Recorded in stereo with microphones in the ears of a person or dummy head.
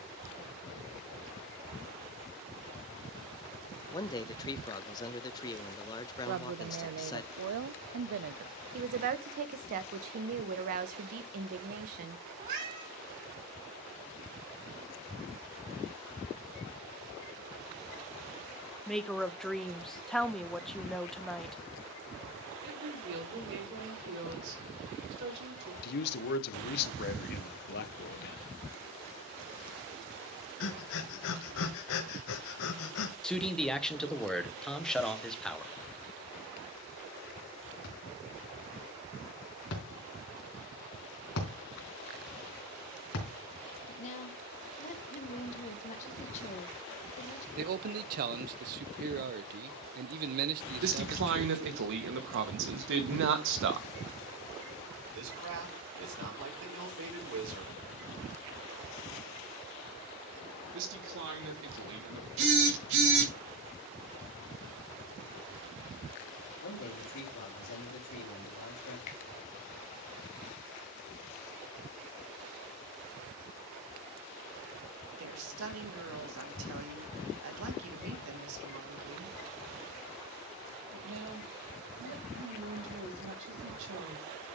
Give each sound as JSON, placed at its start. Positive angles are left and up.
{"t": 3.9, "sound": "a man speaking", "side_deg": 25, "distance_m": 0.6}
{"t": 6.3, "sound": "a woman speaking", "side_deg": -60, "distance_m": 0.6}
{"t": 8.7, "sound": "a woman speaking", "side_deg": -40, "distance_m": 1.1}
{"t": 12.4, "sound": "a cat meowing", "side_deg": -50, "distance_m": 3.5}
{"t": 18.9, "sound": "a woman speaking", "side_deg": 0, "distance_m": 0.5}
{"t": 22.6, "sound": "a woman speaking", "side_deg": -70, "distance_m": 4.5}
{"t": 25.8, "sound": "a man speaking", "side_deg": 60, "distance_m": 1.3}
{"t": 30.6, "sound": "breathing", "side_deg": 65, "distance_m": 1.3}
{"t": 33.2, "sound": "a man speaking", "side_deg": 5, "distance_m": 1.4}
{"t": 37.8, "sound": "a thud", "side_deg": 60, "distance_m": 3.0}
{"t": 43.9, "sound": "a woman speaking", "side_deg": 40, "distance_m": 1.8}
{"t": 47.6, "sound": "a man speaking", "side_deg": -55, "distance_m": 1.0}
{"t": 50.8, "sound": "a man speaking", "side_deg": -60, "distance_m": 1.7}
{"t": 55.1, "sound": "a man speaking", "side_deg": -80, "distance_m": 6.0}
{"t": 60.7, "sound": "a man speaking", "side_deg": -80, "distance_m": 4.0}
{"t": 62.4, "sound": "a phone buzzing", "side_deg": -70, "distance_m": 5.5}
{"t": 66.6, "sound": "a man speaking", "side_deg": 60, "distance_m": 3.5}
{"t": 69.1, "sound": "a finger snap", "side_deg": 35, "distance_m": 1.9}
{"t": 75.2, "sound": "a woman speaking", "side_deg": -75, "distance_m": 2.5}
{"t": 80.9, "sound": "a woman speaking", "side_deg": -75, "distance_m": 6.5}